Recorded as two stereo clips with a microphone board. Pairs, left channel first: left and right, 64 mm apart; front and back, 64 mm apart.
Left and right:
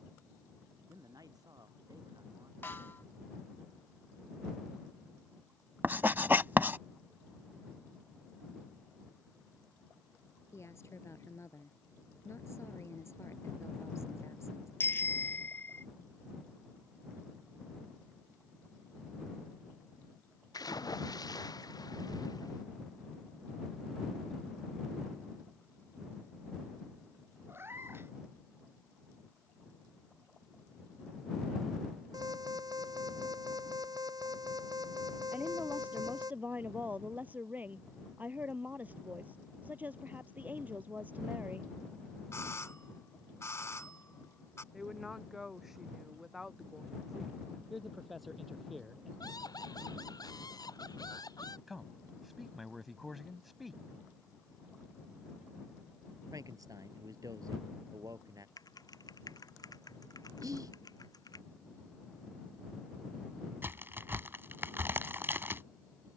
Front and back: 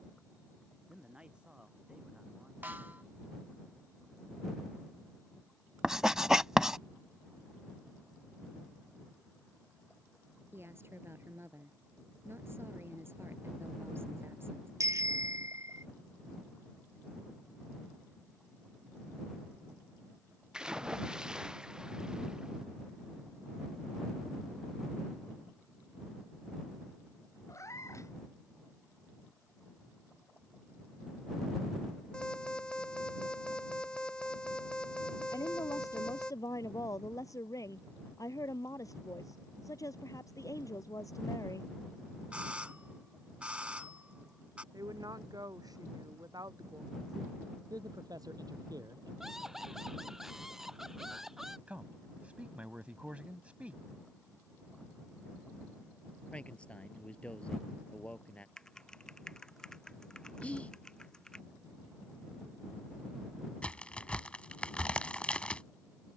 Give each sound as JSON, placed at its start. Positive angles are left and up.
{"t": 0.9, "sound": "a man speaking", "azimuth_deg": -105}
{"t": 2.6, "sound": "a snare drum", "azimuth_deg": 130}
{"t": 5.8, "sound": "writing", "azimuth_deg": -105}
{"t": 10.5, "sound": "a woman speaking", "azimuth_deg": 130}
{"t": 14.8, "sound": "a bicycle bell", "azimuth_deg": 145}
{"t": 20.5, "sound": "a splash", "azimuth_deg": 100}
{"t": 27.5, "sound": "a cat meowing", "azimuth_deg": -40}
{"t": 32.1, "sound": "an alarm", "azimuth_deg": -75}
{"t": 35.3, "sound": "a woman speaking", "azimuth_deg": -25}
{"t": 42.3, "sound": "a doorbell", "azimuth_deg": 115}
{"t": 44.7, "sound": "a woman speaking", "azimuth_deg": -175}
{"t": 47.7, "sound": "a man speaking", "azimuth_deg": 180}
{"t": 49.2, "sound": "laughter", "azimuth_deg": 95}
{"t": 51.7, "sound": "a man speaking", "azimuth_deg": -175}
{"t": 56.3, "sound": "a man speaking", "azimuth_deg": -70}
{"t": 58.6, "sound": "typing on a keyboard", "azimuth_deg": 80}
{"t": 60.4, "sound": "whispering", "azimuth_deg": -70}
{"t": 63.6, "sound": "a crack", "azimuth_deg": -60}